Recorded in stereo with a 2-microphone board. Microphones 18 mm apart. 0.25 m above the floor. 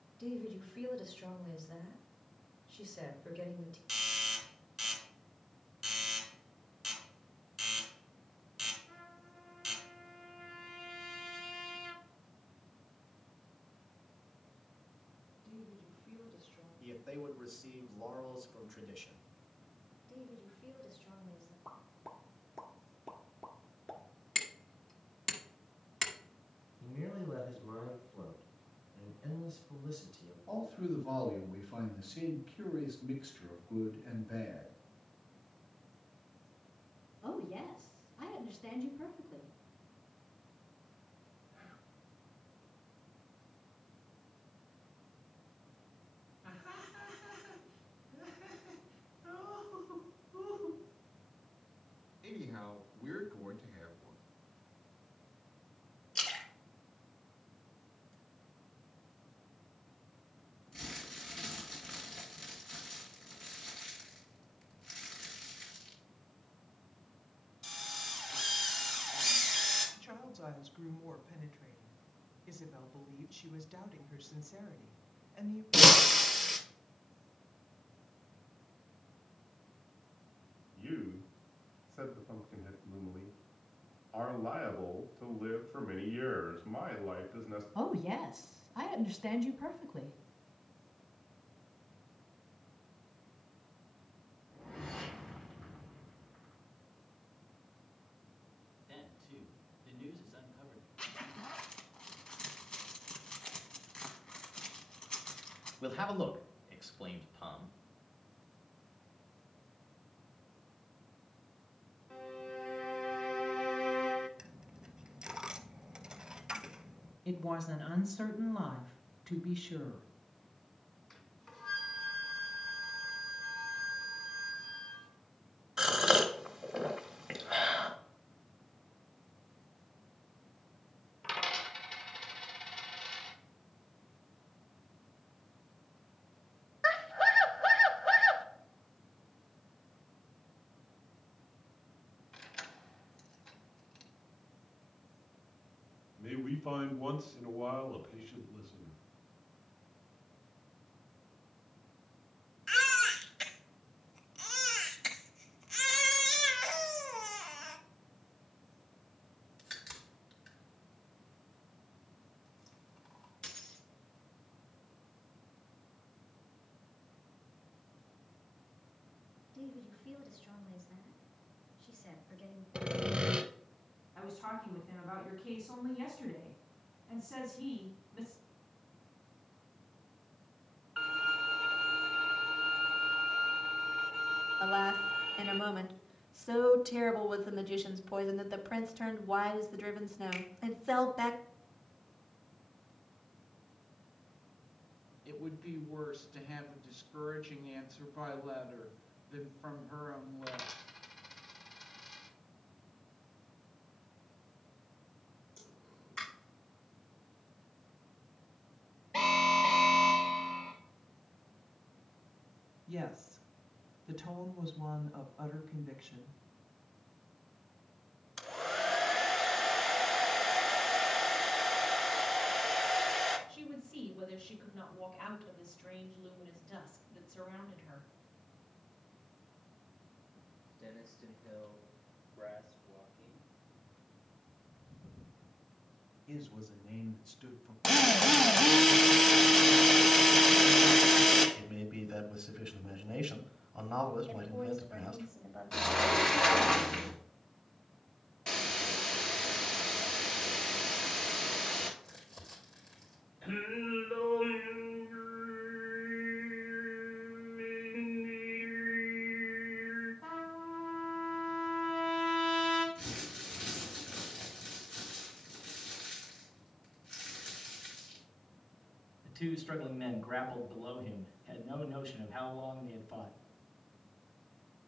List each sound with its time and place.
0.2 s a woman speaking: 70° left (ahead or behind), 4 m
3.9 s a doorbell: centre (ahead or behind), 2 m
8.9 s a trumpet: 25° left (ahead or behind), 1.2 m
15.4 s a woman speaking: 75° left (ahead or behind), 3.5 m
16.8 s a man speaking: 15° left (ahead or behind), 1.5 m
20.1 s a woman speaking: 55° left (ahead or behind), 2.5 m
21.6 s a pop: 50° left (ahead or behind), 1.2 m
24.4 s hammering: 25° left (ahead or behind), 1.1 m
26.8 s a man speaking: 40° left (ahead or behind), 3 m
30.5 s a man speaking: 35° left (ahead or behind), 1.5 m
37.2 s a woman speaking: 65° left (ahead or behind), 3 m
41.5 s whispering: 5° right (ahead or behind), 1.0 m
46.4 s laughter: 50° left (ahead or behind), 2.5 m
52.2 s a man speaking: 10° left (ahead or behind), 1.8 m
56.1 s a splash: 65° left (ahead or behind), 1.4 m
60.7 s crumpling: 30° left (ahead or behind), 1.9 m
67.6 s a drill: 20° left (ahead or behind), 1.8 m
70.0 s a woman speaking: 15° left (ahead or behind), 1.0 m
75.7 s breaking glass: 25° left (ahead or behind), 0.9 m
80.8 s a man speaking: 5° left (ahead or behind), 1.4 m
87.8 s a woman speaking: 5° left (ahead or behind), 1.2 m
94.5 s a whoosh: 70° left (ahead or behind), 3.5 m
98.9 s a man speaking: 15° left (ahead or behind), 1.8 m
101.0 s a zipper: 60° left (ahead or behind), 0.9 m
105.8 s a man speaking: 5° left (ahead or behind), 1.0 m
112.1 s a violin: 55° left (ahead or behind), 0.7 m
114.4 s a dropped coin: 40° right (ahead or behind), 0.6 m
117.2 s a woman speaking: 15° left (ahead or behind), 1.4 m
121.1 s a flute: 35° left (ahead or behind), 2.5 m
125.8 s a gasp: 15° right (ahead or behind), 1.5 m
131.2 s a dropped coin: 35° left (ahead or behind), 1.4 m
136.8 s a scream: 30° left (ahead or behind), 1.0 m
142.3 s keys jangling: 45° left (ahead or behind), 0.9 m
146.2 s a man speaking: 25° left (ahead or behind), 1.2 m
152.7 s a baby crying: 25° left (ahead or behind), 0.7 m
159.6 s a crack: 40° left (ahead or behind), 1.9 m
163.4 s a dropped coin: 45° left (ahead or behind), 1.0 m
169.5 s a woman speaking: 55° left (ahead or behind), 2 m
172.7 s sawing: 70° right (ahead or behind), 0.9 m
174.2 s a woman speaking: 45° left (ahead or behind), 2.5 m
181.0 s a violin: 15° left (ahead or behind), 1.5 m
184.6 s a woman speaking: 5° left (ahead or behind), 1.1 m
190.3 s a finger snap: 10° right (ahead or behind), 1.5 m
195.2 s a woman speaking: 30° left (ahead or behind), 1.3 m
200.4 s a dropped coin: 20° left (ahead or behind), 0.8 m
205.6 s a pop: 90° left, 4.5 m
209.1 s an alarm: 45° left (ahead or behind), 3 m
212.9 s a woman speaking: 15° right (ahead or behind), 1.2 m
218.4 s a hair dryer: 15° left (ahead or behind), 0.8 m
223.5 s a woman speaking: 50° left (ahead or behind), 4 m
230.3 s footsteps: 80° left, 1.7 m; by 235.7 s 40° left (ahead or behind), 3 m
236.3 s a man speaking: 40° left (ahead or behind), 1.3 m
237.8 s a drill: 30° left (ahead or behind), 0.9 m
241.6 s a man speaking: 25° right (ahead or behind), 1.1 m
244.3 s a woman speaking: 20° right (ahead or behind), 1.4 m
245.7 s a sliding door: 40° left (ahead or behind), 1.2 m
248.5 s a hiss: 45° left (ahead or behind), 1.4 m
252.0 s crumpling: 55° left (ahead or behind), 3.5 m
253.4 s singing: 60° left (ahead or behind), 4 m
260.2 s a trumpet: 50° left (ahead or behind), 2 m
262.9 s crumpling: 60° left (ahead or behind), 4 m
269.2 s a man speaking: 35° left (ahead or behind), 2 m